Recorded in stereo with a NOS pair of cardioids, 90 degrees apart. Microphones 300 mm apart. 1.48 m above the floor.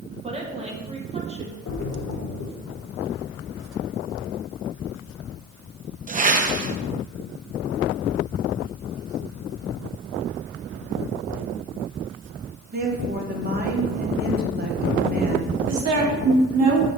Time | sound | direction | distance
0.2 | a woman speaking | 20° right | 1.8 m
1.7 | a splash | 65° left | 1.2 m
6.1 | a whoosh | 25° right | 0.9 m
12.7 | a woman speaking | 30° right | 1.8 m
15.7 | a woman speaking | 60° right | 2.5 m